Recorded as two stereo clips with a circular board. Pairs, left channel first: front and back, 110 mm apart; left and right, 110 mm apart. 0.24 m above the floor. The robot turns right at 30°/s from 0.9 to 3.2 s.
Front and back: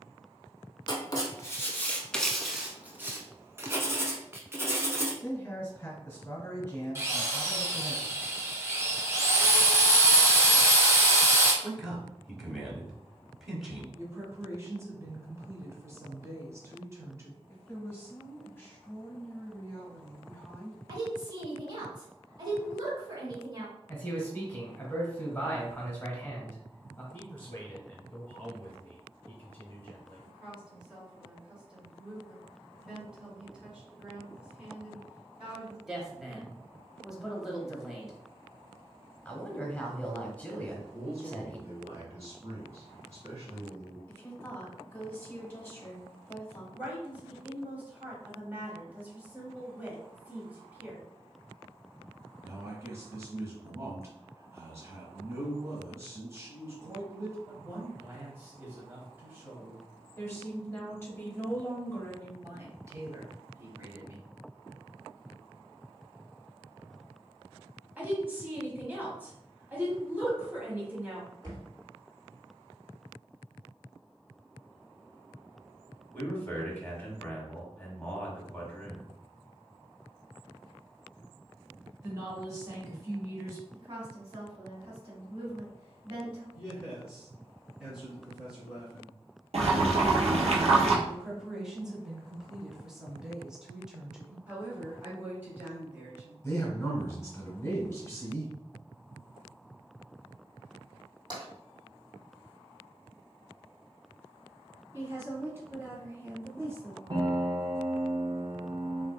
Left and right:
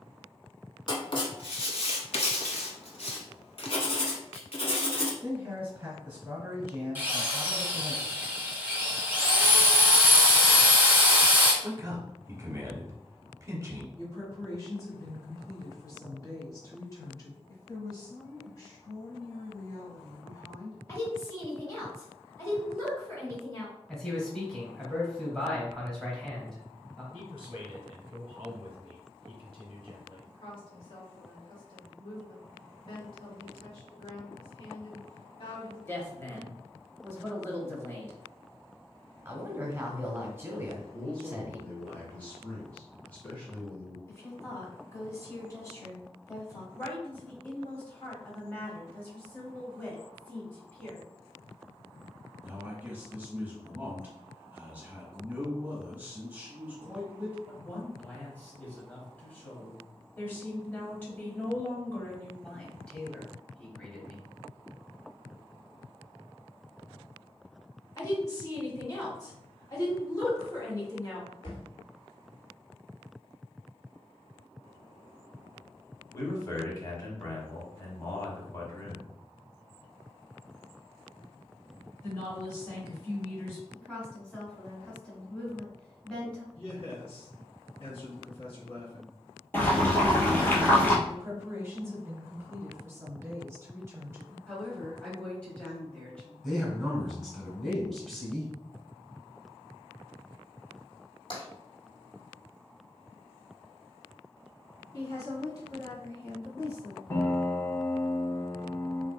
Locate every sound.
0.9 s writing: 45° left, 0.8 m; by 5.1 s 115° left, 0.8 m
5.2 s a man speaking: 40° right, 1.5 m
7.0 s a drill: 145° right, 0.9 m
11.6 s a man speaking: 100° right, 1.1 m
14.0 s a woman speaking: 130° left, 1.3 m
17.5 s a woman speaking: 60° left, 1.4 m
20.9 s a woman speaking: 145° left, 1.9 m
23.9 s a man speaking: 15° left, 1.4 m
27.1 s a man speaking: 50° right, 1.0 m
30.2 s a woman speaking: 100° left, 1.9 m
35.9 s a woman speaking: 100° left, 0.9 m
39.2 s a woman speaking: 60° right, 1.0 m
40.6 s a man speaking: 150° left, 1.5 m
44.1 s a woman speaking: 50° left, 1.3 m
46.7 s a woman speaking: 135° left, 1.2 m
52.4 s a man speaking: 145° right, 1.3 m
57.5 s a man speaking: 145° left, 1.0 m
60.2 s a woman speaking: 40° left, 1.1 m
62.4 s a man speaking: 165° left, 1.0 m
68.0 s a woman speaking: 115° left, 1.4 m
71.4 s a thud: 130° left, 1.9 m
76.1 s a man speaking: 60° left, 1.1 m
82.0 s a woman speaking: 140° left, 2.0 m
83.7 s a woman speaking: 160° left, 1.7 m
86.5 s a man speaking: 105° left, 1.6 m
89.5 s boiling: 160° left, 0.9 m
91.0 s a woman speaking: 105° right, 1.0 m
94.5 s a woman speaking: 150° left, 1.4 m
96.4 s a man speaking: straight ahead, 1.3 m
101.3 s tapping: 130° left, 2.0 m
104.9 s a woman speaking: 125° left, 2.0 m
107.1 s a piano: 150° left, 0.9 m